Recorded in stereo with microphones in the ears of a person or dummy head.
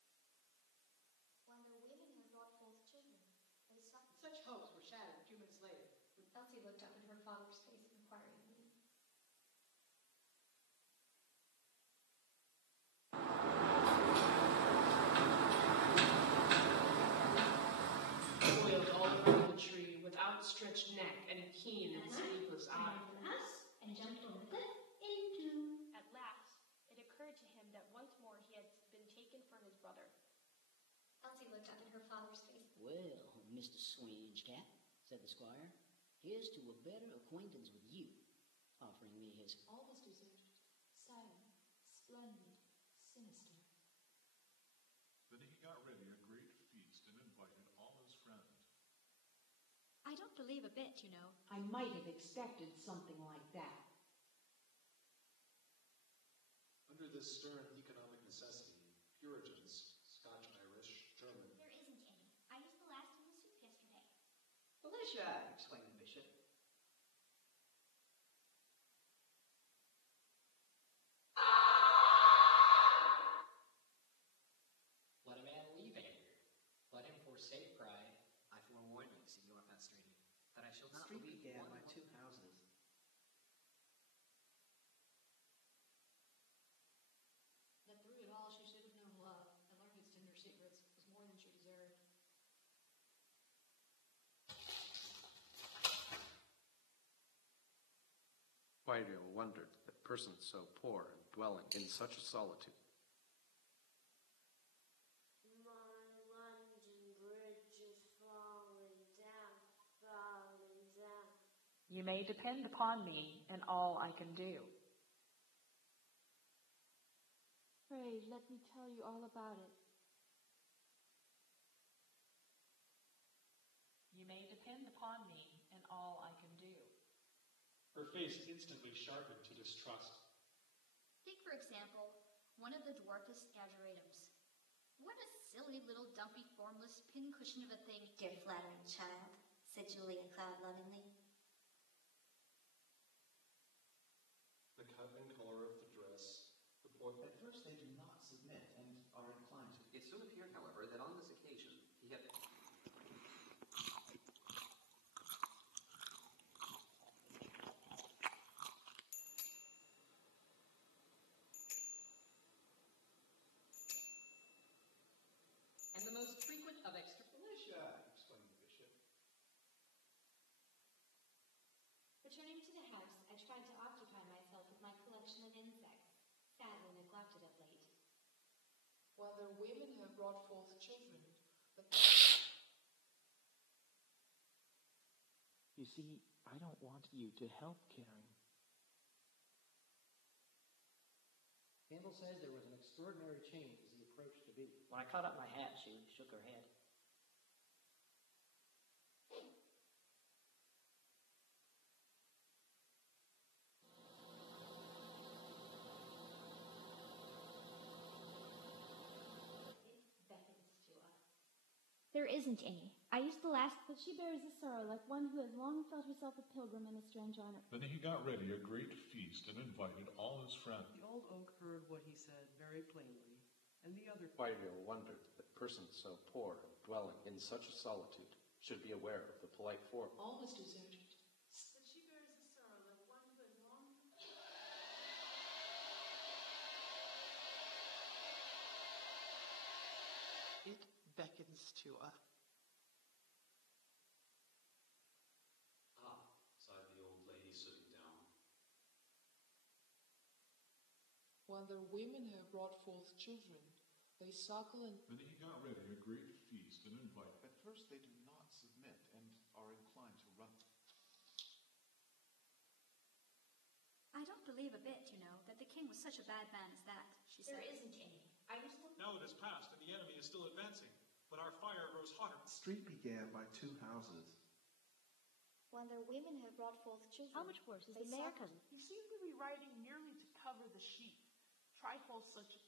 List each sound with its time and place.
1.5 s a woman speaking: 80° right, 6.5 m
4.1 s a man speaking: 65° right (ahead or behind), 6.5 m
6.3 s a woman speaking: 20° left (ahead or behind), 9 m
13.1 s a sliding door: 50° right (ahead or behind), 0.7 m
18.5 s a woman speaking: 50° right (ahead or behind), 7.5 m
21.9 s a woman speaking: 35° left (ahead or behind), 6.5 m
25.9 s a woman speaking: 5° right (ahead or behind), 3 m
31.2 s a woman speaking: 55° left (ahead or behind), 7 m
32.8 s a man speaking: 45° right (ahead or behind), 1.7 m
39.7 s a woman speaking: 20° left (ahead or behind), 5 m
45.3 s a man speaking: 70° right (ahead or behind), 2.5 m
50.0 s a woman speaking: 70° left (ahead or behind), 1.2 m
51.5 s a woman speaking: 5° right (ahead or behind), 2.5 m
56.9 s a man speaking: 75° right (ahead or behind), 6 m
61.6 s a woman speaking: 75° right (ahead or behind), 3 m
64.8 s a man speaking: 70° right (ahead or behind), 5 m
71.4 s a scream: 30° left (ahead or behind), 1.0 m
75.2 s a man speaking: 50° right (ahead or behind), 8.5 m
78.5 s a man speaking: 65° right (ahead or behind), 2.5 m
80.9 s a man speaking: 10° right (ahead or behind), 3.5 m
87.8 s a woman speaking: 35° left (ahead or behind), 5.5 m
94.5 s sawing: 15° left (ahead or behind), 3.5 m
98.9 s a man speaking: 60° left (ahead or behind), 1.0 m
101.7 s scissors: 15° right (ahead or behind), 4 m
105.4 s singing: 70° right (ahead or behind), 3.5 m
111.9 s a woman speaking: 10° right (ahead or behind), 0.9 m
117.9 s a woman speaking: 5° right (ahead or behind), 0.7 m
124.1 s a woman speaking: 20° right (ahead or behind), 2 m
128.0 s a man speaking: 35° right (ahead or behind), 4 m
131.3 s a woman speaking: 70° right (ahead or behind), 2 m
138.2 s a woman speaking: 80° right, 3 m
144.8 s a man speaking: 65° right (ahead or behind), 6 m
147.2 s a man speaking: 20° right (ahead or behind), 6.5 m
149.9 s a man speaking: 75° right (ahead or behind), 4.5 m
152.3 s chewing: 40° right (ahead or behind), 0.5 m
159.1 s a bicycle bell: 70° left (ahead or behind), 4.5 m
165.9 s a man speaking: 85° left, 1.9 m
167.3 s a man speaking: 40° right (ahead or behind), 7 m
172.2 s a woman speaking: 35° right (ahead or behind), 6.5 m
179.2 s a woman speaking: 80° right, 6 m
181.9 s a hiss: 40° right (ahead or behind), 1.1 m
185.8 s a man speaking: 5° left (ahead or behind), 0.6 m
191.9 s a man speaking: 50° left (ahead or behind), 1.8 m
194.9 s a man speaking: 30° right (ahead or behind), 1.5 m
199.3 s a whoosh: 35° left (ahead or behind), 1.4 m
203.8 s a rattle: 25° right (ahead or behind), 1.4 m
209.8 s a woman speaking: 15° right (ahead or behind), 6 m
212.1 s a woman speaking: 45° right (ahead or behind), 0.5 m
213.9 s a woman speaking: 25° right (ahead or behind), 0.8 m
217.7 s a man speaking: 35° left (ahead or behind), 1.4 m
220.9 s a woman speaking: 50° left (ahead or behind), 1.6 m
224.4 s a man speaking: 20° left (ahead or behind), 2.5 m
230.2 s a woman speaking: 10° right (ahead or behind), 6 m
231.7 s a woman speaking: 60° left (ahead or behind), 7 m
234.1 s a hair dryer: 25° left (ahead or behind), 9.5 m
240.7 s a woman speaking: 65° right (ahead or behind), 0.8 m
246.0 s a man speaking: 50° left (ahead or behind), 9 m
251.5 s a woman speaking: 35° right (ahead or behind), 1.6 m
255.1 s a man speaking: 85° left, 3 m
257.4 s a man speaking: 5° right (ahead or behind), 2 m
260.6 s a camera shutter: 70° right (ahead or behind), 2 m
264.1 s a woman speaking: 50° right (ahead or behind), 1.1 m
267.5 s a woman speaking: 5° right (ahead or behind), 8.5 m
269.0 s a man speaking: 80° left, 2.5 m
272.5 s a man speaking: 40° right (ahead or behind), 1.6 m
275.7 s a woman speaking: 30° right (ahead or behind), 0.7 m
277.3 s a woman speaking: 25° left (ahead or behind), 0.5 m
278.7 s a woman speaking: 10° right (ahead or behind), 0.9 m